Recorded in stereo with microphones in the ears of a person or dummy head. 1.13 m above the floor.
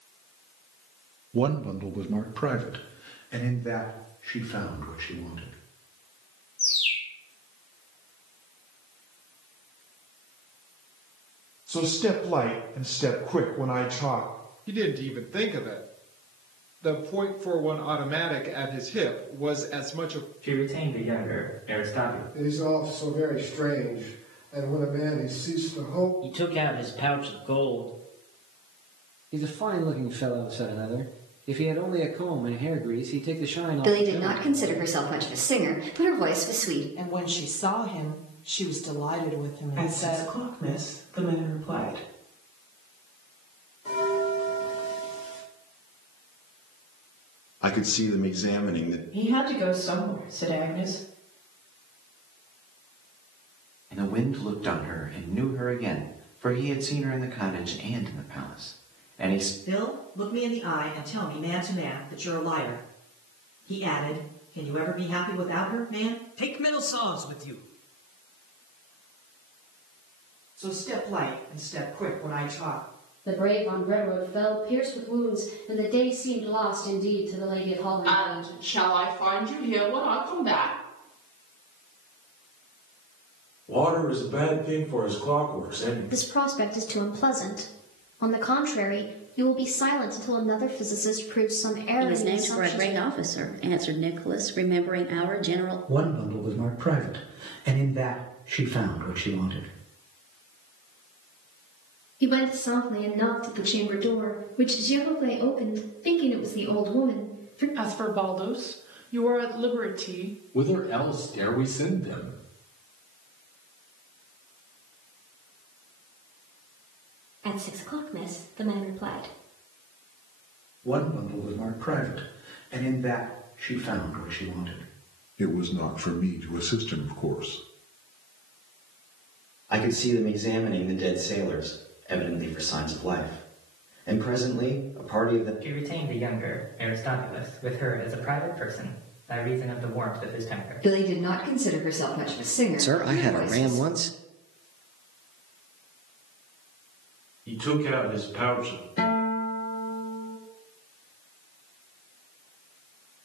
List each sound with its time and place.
1.3 s a man speaking: 40° right (ahead or behind), 0.5 m; by 5.5 s 20° left (ahead or behind), 2.5 m
6.6 s a bird: 35° left (ahead or behind), 1.5 m
11.7 s a man speaking: 5° left (ahead or behind), 0.7 m
14.7 s a woman speaking: 10° right (ahead or behind), 0.7 m
20.4 s a man speaking: 55° left (ahead or behind), 2.5 m
22.3 s a man speaking: 5° left (ahead or behind), 2.5 m
26.2 s a man speaking: 30° left (ahead or behind), 1.0 m
29.3 s a man speaking: 30° right (ahead or behind), 0.7 m
33.8 s a woman speaking: 20° right (ahead or behind), 1.3 m
37.0 s a woman speaking: 35° left (ahead or behind), 0.9 m
39.8 s a woman speaking: 15° left (ahead or behind), 4 m
43.9 s a bell: 35° left (ahead or behind), 1.2 m
47.6 s a man speaking: 80° left, 0.7 m
49.1 s a woman speaking: 25° left (ahead or behind), 2 m
53.9 s a man speaking: 5° left (ahead or behind), 1.2 m
59.7 s a man speaking: 65° left (ahead or behind), 1.2 m
66.4 s a man speaking: 75° left (ahead or behind), 0.7 m
70.6 s a man speaking: 10° right (ahead or behind), 2.5 m
73.3 s a woman speaking: 25° left (ahead or behind), 2.0 m
78.0 s a woman speaking: 30° left (ahead or behind), 3 m
83.7 s a man speaking: 40° left (ahead or behind), 3 m
86.1 s a woman speaking: 50° left (ahead or behind), 0.9 m
92.0 s a woman speaking: 45° right (ahead or behind), 0.7 m
95.9 s a man speaking: 20° right (ahead or behind), 1.1 m
102.2 s a woman speaking: 45° left (ahead or behind), 2.5 m
107.8 s a woman speaking: 10° right (ahead or behind), 1.0 m
110.5 s a man speaking: 35° left (ahead or behind), 2.5 m
117.4 s a woman speaking: 20° right (ahead or behind), 1.9 m
120.8 s a man speaking: 10° left (ahead or behind), 2 m
125.4 s a man speaking: 50° left (ahead or behind), 0.7 m
129.7 s a man speaking: 15° left (ahead or behind), 2.5 m
135.6 s a man speaking: 15° left (ahead or behind), 2.5 m
140.8 s a woman speaking: 40° left (ahead or behind), 1.1 m
142.8 s a man speaking: 50° right (ahead or behind), 0.6 m
147.5 s a man speaking: centre (ahead or behind), 3 m
149.0 s a guitar: 45° left (ahead or behind), 1.0 m